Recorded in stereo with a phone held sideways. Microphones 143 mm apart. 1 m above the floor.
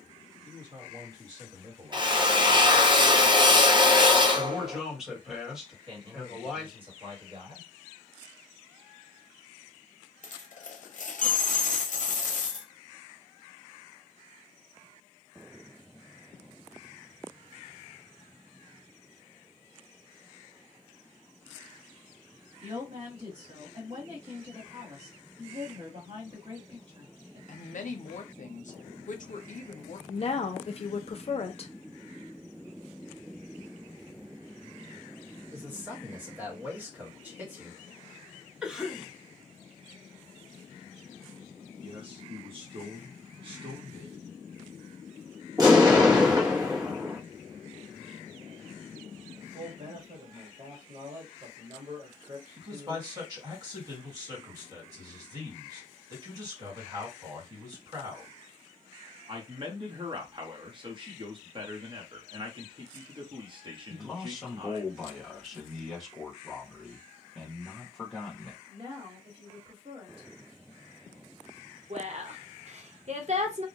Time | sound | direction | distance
0.5 | a man speaking | 30° right (ahead or behind) | 1.3 m
1.9 | a drill | 35° right (ahead or behind) | 0.5 m
4.3 | a man speaking | 5° right (ahead or behind) | 1.3 m
5.7 | a man speaking | 40° right (ahead or behind) | 1.4 m
10.2 | a dropped coin | 65° left (ahead or behind) | 0.6 m
22.6 | a woman speaking | 45° right (ahead or behind) | 1.4 m
27.5 | a woman speaking | 70° left (ahead or behind) | 0.6 m
30.1 | a woman speaking | 50° left (ahead or behind) | 0.5 m
35.5 | a man speaking | 15° right (ahead or behind) | 1.2 m
38.6 | a cough | 5° right (ahead or behind) | 1.1 m
41.8 | a man speaking | 40° right (ahead or behind) | 1.1 m
45.6 | an explosion | 25° right (ahead or behind) | 0.9 m
49.4 | a man speaking | 55° right (ahead or behind) | 1.0 m
52.6 | a man speaking | 30° right (ahead or behind) | 1.6 m
59.3 | a man speaking | 35° right (ahead or behind) | 1.0 m
63.9 | a man speaking | 5° left (ahead or behind) | 0.9 m
68.7 | a woman speaking | 40° right (ahead or behind) | 1.3 m
71.9 | a woman speaking | 55° right (ahead or behind) | 0.6 m